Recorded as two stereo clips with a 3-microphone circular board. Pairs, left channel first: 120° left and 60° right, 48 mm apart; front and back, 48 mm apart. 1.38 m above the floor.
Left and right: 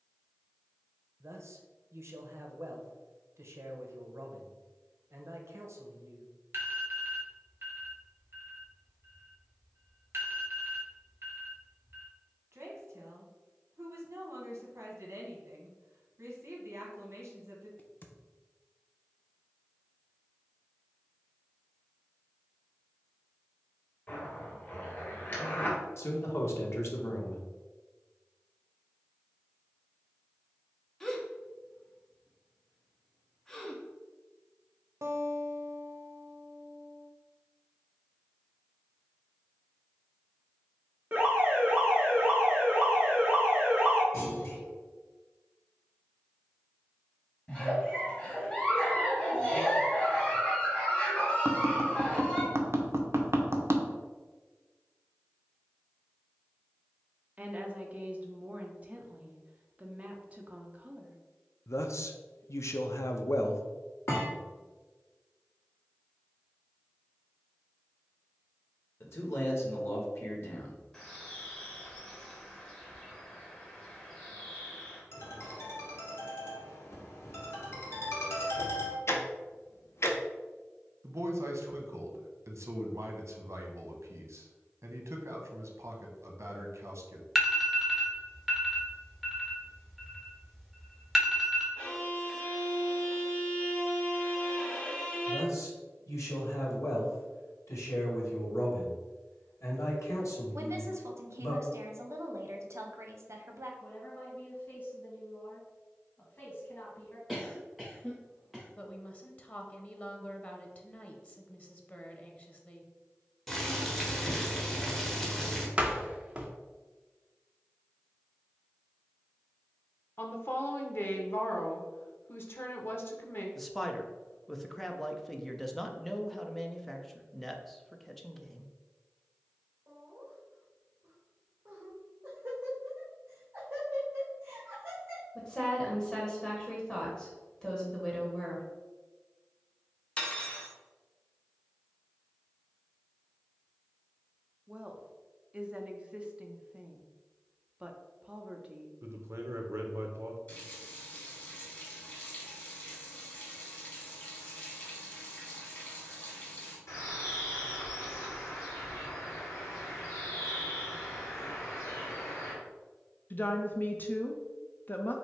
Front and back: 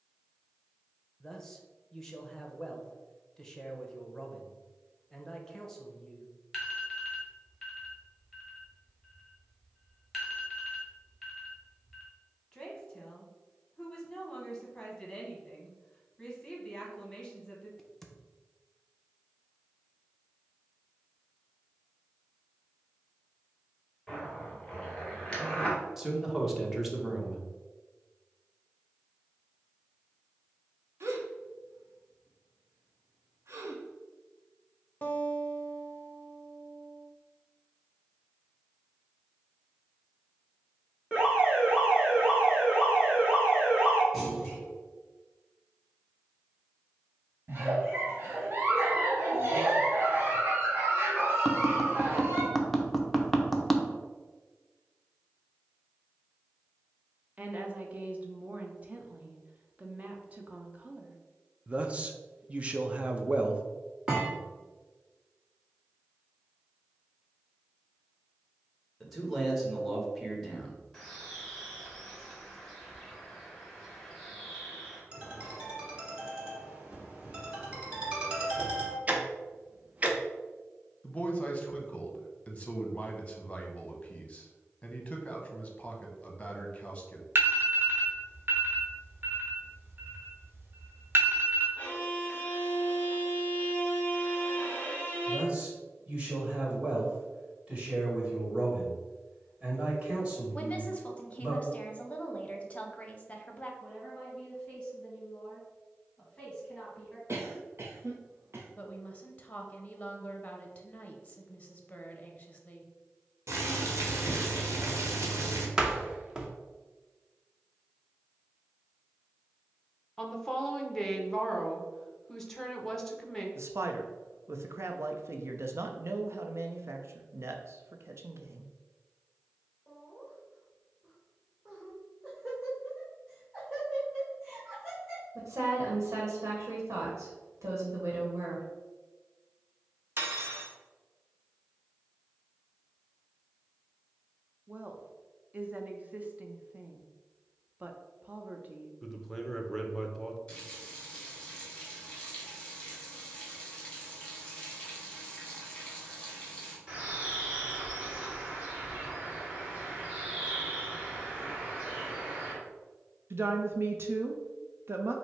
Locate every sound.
1.2 s a man speaking: 80° right, 0.9 m
6.5 s an alarm: 85° right, 1.4 m
12.5 s a woman speaking: 80° right, 1.4 m
17.8 s a crack: 80° left, 0.6 m
24.1 s a zipper: 70° left, 2 m
26.0 s a man speaking: 95° left, 0.9 m
31.0 s a gasp: 160° right, 0.8 m
35.0 s a guitar: 60° right, 0.6 m
41.1 s an alarm: 115° right, 1.5 m
44.1 s a clunk: 90° left, 1.6 m
47.5 s a giggle: 170° right, 1.5 m
51.5 s tapping: 85° right, 0.6 m
57.4 s a woman speaking: 120° right, 0.8 m
61.7 s a man speaking: 115° left, 0.6 m
64.1 s a thud: 110° left, 1.3 m
69.0 s a man speaking: 90° left, 1.3 m
70.9 s a bird: 75° left, 1.3 m
75.1 s a ringtone: 115° left, 1.6 m
79.1 s ticking: 125° left, 0.6 m
81.0 s a man speaking: 65° right, 0.9 m
87.3 s an alarm: 150° right, 1.2 m
91.8 s a violin: 55° left, 0.9 m
95.3 s a man speaking: 115° left, 1.8 m
100.5 s a woman speaking: 60° right, 0.8 m
103.8 s a woman speaking: 70° left, 1.4 m
107.3 s a cough: 145° right, 0.7 m
108.8 s a woman speaking: 60° left, 0.8 m
113.5 s boiling: 155° right, 1.1 m
115.8 s a door slam: 110° right, 0.7 m
120.2 s a woman speaking: 80° left, 0.8 m
123.5 s a man speaking: 155° right, 0.6 m
129.9 s laughter: 100° right, 1.5 m
135.3 s a woman speaking: 155° right, 1.1 m
140.2 s cutlery clinking: straight behind, 0.9 m
144.7 s a woman speaking: 125° right, 0.6 m
149.0 s a man speaking: 90° right, 0.8 m
150.5 s a running tap: 70° left, 1.5 m
156.9 s a bird: 110° left, 1.7 m
163.3 s a woman speaking: 160° left, 0.5 m